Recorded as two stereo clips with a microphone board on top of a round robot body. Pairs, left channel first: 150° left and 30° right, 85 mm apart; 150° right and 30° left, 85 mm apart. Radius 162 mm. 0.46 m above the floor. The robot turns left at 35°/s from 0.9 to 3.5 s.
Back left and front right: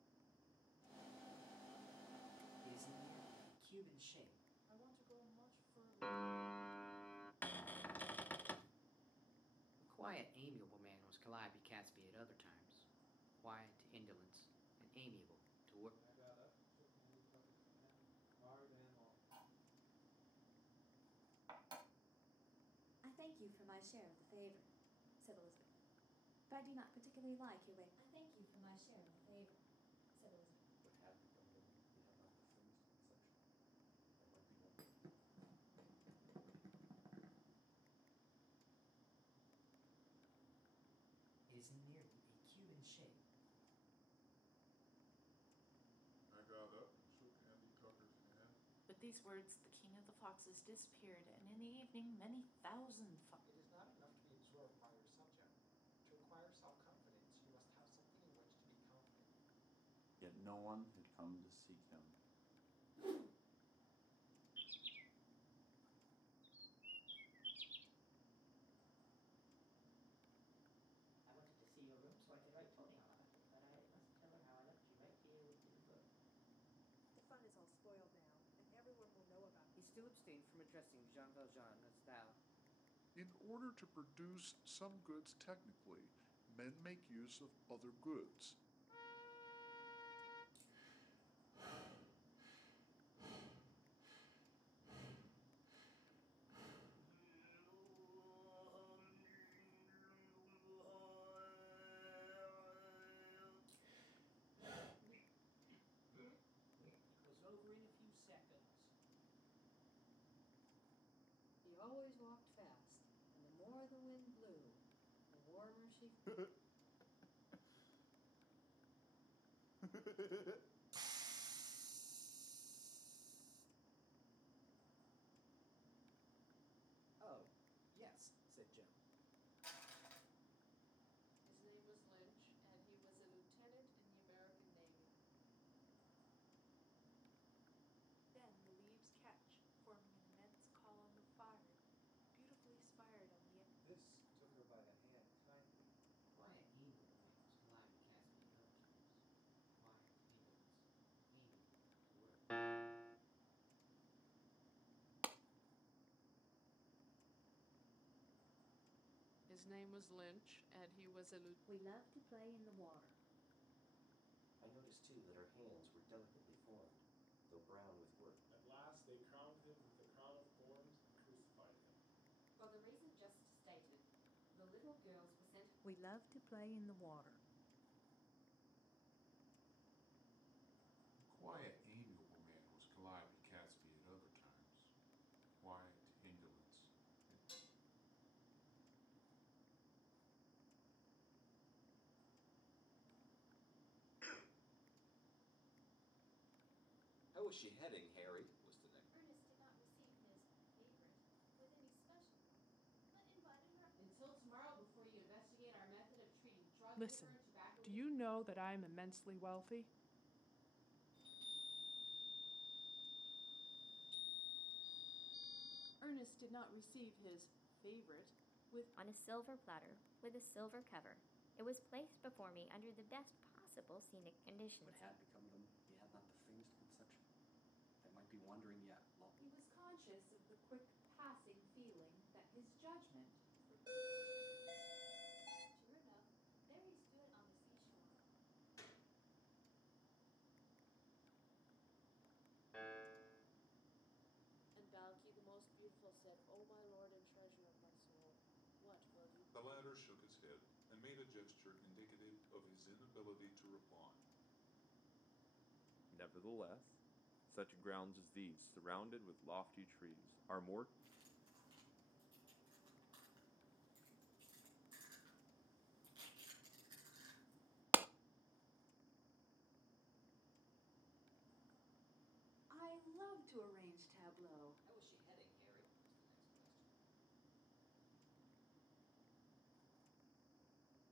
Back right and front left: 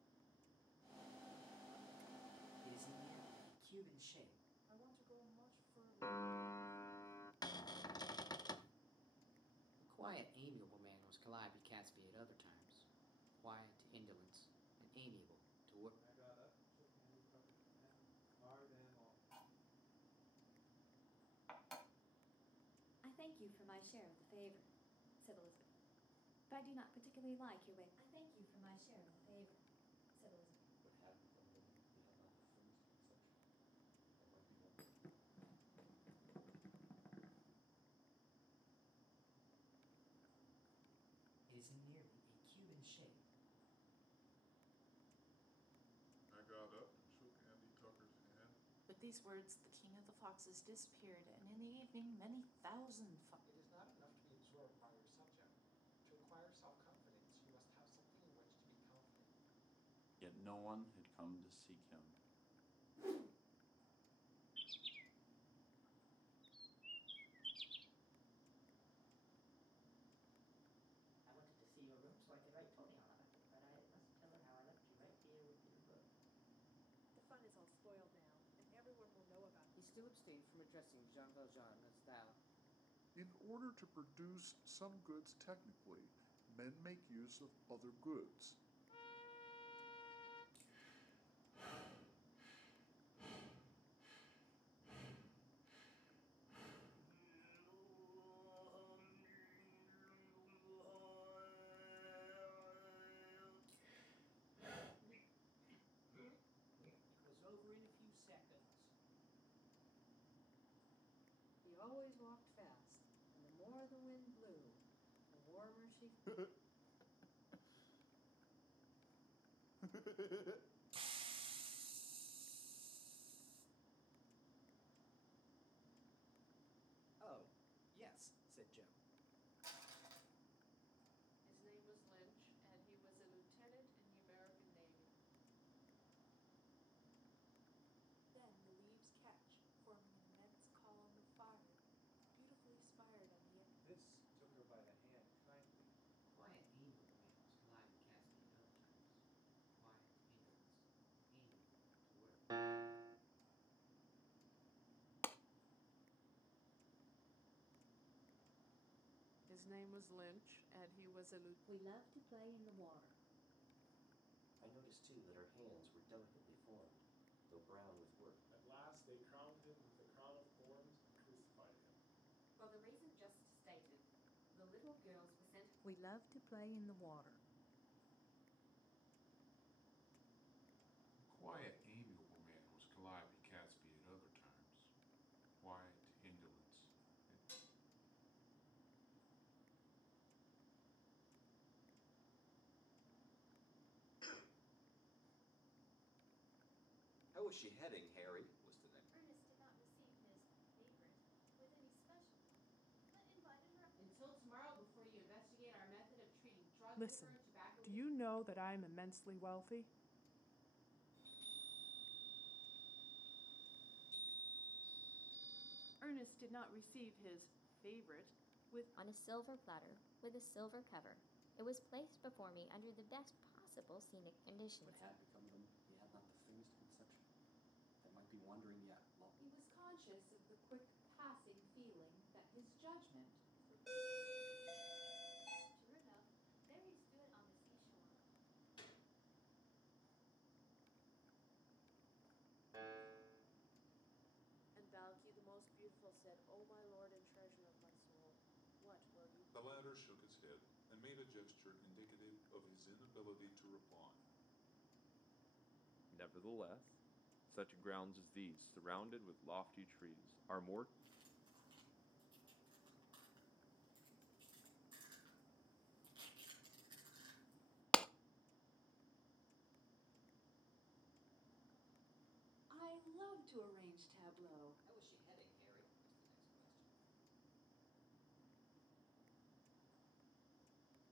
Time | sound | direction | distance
2.6 | a man speaking | 15° left | 5 m
4.7 | a woman speaking | 5° left | 4 m
6.0 | a piano | 135° right | 0.6 m
7.4 | a cupboard door | 145° right | 1.1 m
9.8 | a man speaking | 45° left | 2 m
16.0 | a man speaking | 30° right | 7.5 m
19.3 | cutlery clinking | 65° right | 3 m
23.0 | a woman speaking | 80° right | 2.5 m
28.0 | a woman speaking | 35° right | 9 m
30.8 | a man speaking | 5° left | 3.5 m
34.8 | a thud | 80° right | 1.2 m
41.5 | a man speaking | 10° left | 4.5 m
46.3 | a man speaking | 65° right | 7 m
48.9 | a woman speaking | 80° left | 2 m
53.5 | a man speaking | 5° right | 6.5 m
60.2 | a man speaking | 60° right | 1.8 m
63.0 | a whoosh | 30° right | 7.5 m
64.6 | a bird | 75° right | 1.5 m
71.3 | a man speaking | 25° right | 5.5 m
77.2 | a woman speaking | 95° left | 2.5 m
79.8 | a man speaking | 150° right | 1.3 m
83.2 | a man speaking | 60° left | 1.2 m
88.9 | a trumpet | 170° right | 0.7 m
90.5 | breathing | 65° right | 5.5 m
97.0 | singing | 30° right | 5 m
103.7 | breathing | 50° right | 7.5 m
105.0 | a squeak | 50° right | 4.5 m
107.1 | a man speaking | 10° right | 6 m
111.6 | a woman speaking | 165° left | 3 m
116.3 | laughter | straight behind | 1.4 m
120.9 | a hiss | 10° left | 0.6 m
127.2 | a man speaking | 60° right | 2.5 m
129.6 | crumpling | 75° left | 4 m
131.4 | a woman speaking | 45° right | 3.5 m
138.3 | a woman speaking | 50° left | 3 m
143.7 | a man speaking | 30° right | 10 m
146.2 | a man speaking | 60° right | 9.5 m
152.5 | a piano | 70° left | 0.6 m
155.2 | a clap | 95° right | 0.7 m
159.5 | a woman speaking | 50° left | 1.0 m
161.7 | a woman speaking | 35° left | 1.5 m
164.6 | a man speaking | 5° right | 4 m
168.5 | a man speaking | 20° right | 9.5 m
172.6 | a woman speaking | 40° right | 8 m
175.8 | a woman speaking | 175° right | 0.8 m
181.2 | a man speaking | 75° right | 5 m
187.5 | dishes clattering | 145° left | 2.5 m
194.2 | a cough | 145° right | 2.5 m
197.3 | a man speaking | 160° left | 2.5 m
199.1 | a woman speaking | 25° right | 4 m
204.0 | a woman speaking | 45° right | 8 m
207.0 | a woman speaking | 140° right | 0.8 m
211.1 | a chime | 25° right | 9.5 m
216.0 | a woman speaking | 140° left | 1.5 m
219.0 | a woman speaking | 145° right | 1.0 m
224.8 | a man speaking | 65° left | 4 m
229.4 | a woman speaking | 5° left | 3 m
233.9 | a doorbell | 60° right | 4.5 m
235.8 | a woman speaking | 40° right | 8 m
238.8 | a gunshot | 165° right | 3 m
242.7 | a piano | 70° left | 5 m
244.8 | a woman speaking | 150° left | 1.8 m
249.5 | a man speaking | 175° right | 3 m
256.1 | a man speaking | 165° left | 0.7 m
261.0 | cutlery clinking | straight ahead | 4.5 m
267.9 | a clap | 80° right | 0.5 m
272.7 | a woman speaking | 25° left | 2 m
274.9 | a man speaking | straight ahead | 6 m